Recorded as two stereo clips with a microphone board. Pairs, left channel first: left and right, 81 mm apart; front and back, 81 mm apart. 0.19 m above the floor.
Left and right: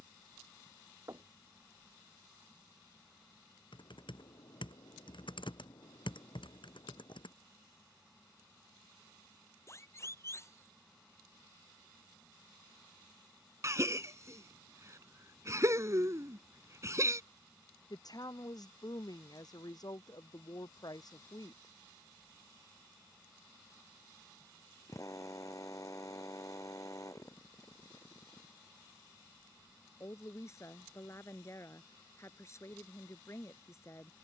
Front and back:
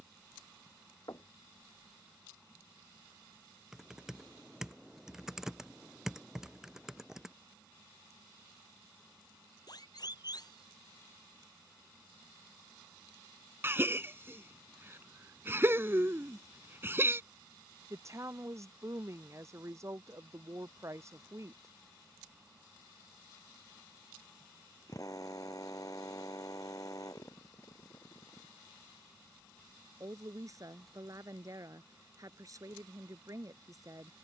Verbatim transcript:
The town was booming as a result of the war price of wheat. Old Luisa, the lavandera, had persuaded him to bring it, he said,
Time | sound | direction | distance
1.1 | knocking | 40° right | ?
3.7 | typing on a keyboard | 95° left | ?
9.7 | a siren | 35° left | ?
13.6 | a gasp | 125° right | ?
17.9 | a woman speaking | 125° left | ?
24.9 | a drill | 45° left | ?
30.0 | a woman speaking | 140° left | ?